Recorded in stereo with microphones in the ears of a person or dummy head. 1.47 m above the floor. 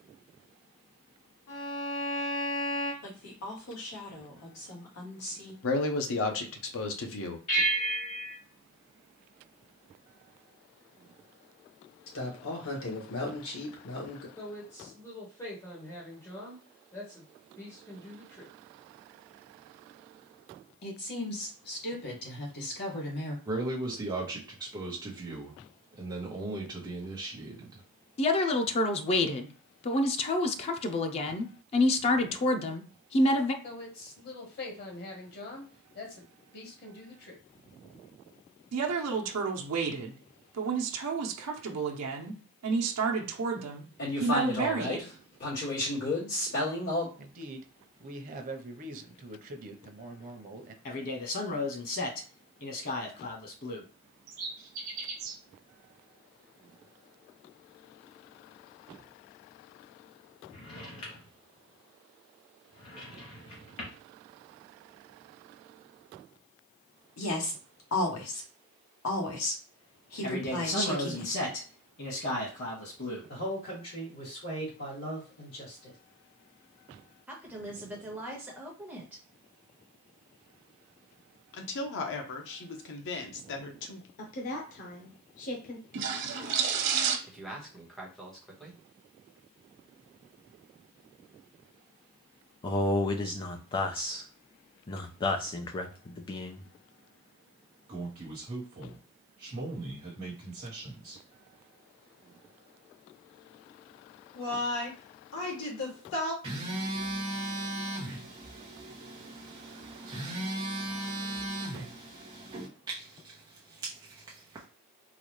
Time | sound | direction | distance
1.5 | a violin | 70° left (ahead or behind) | 1.2 m
3.0 | a woman speaking | 60° left (ahead or behind) | 1.6 m
5.6 | a man speaking | 80° left | 0.7 m
7.5 | a bell | 35° left (ahead or behind) | 1.5 m
12.1 | a man speaking | 80° left | 1.7 m
14.4 | a woman speaking | 15° left (ahead or behind) | 1.1 m
20.8 | a woman speaking | 65° left (ahead or behind) | 2.5 m
23.4 | a man speaking | 20° right (ahead or behind) | 1.1 m
28.2 | a woman speaking | 40° left (ahead or behind) | 0.5 m
33.6 | a woman speaking | 65° left (ahead or behind) | 1.4 m
38.7 | a woman speaking | 85° right | 0.9 m
44.0 | a man speaking | 70° left (ahead or behind) | 2.5 m
47.2 | a man speaking | 40° right (ahead or behind) | 0.7 m
50.9 | a man speaking | 50° left (ahead or behind) | 1.3 m
54.3 | a bird | 40° right (ahead or behind) | 0.6 m
60.5 | a drawer | 35° left (ahead or behind) | 0.8 m
67.2 | a woman speaking | 85° left | 1.2 m
70.2 | a man speaking | 65° left (ahead or behind) | 1.9 m
73.3 | a man speaking | 70° left (ahead or behind) | 2.5 m
77.3 | a woman speaking | 5° right (ahead or behind) | 1.2 m
81.5 | a woman speaking | 70° left (ahead or behind) | 0.9 m
84.2 | a woman speaking | 50° left (ahead or behind) | 0.7 m
85.9 | a toilet flushing | 60° right (ahead or behind) | 1.0 m
87.3 | a man speaking | centre (ahead or behind) | 1.1 m
92.6 | a man speaking | 25° left (ahead or behind) | 0.6 m
97.9 | a man speaking | 45° right (ahead or behind) | 1.3 m
104.3 | a woman speaking | 85° left | 2 m
106.4 | a phone buzzing | 30° right (ahead or behind) | 1.6 m
112.9 | tearing paper | 25° right (ahead or behind) | 0.8 m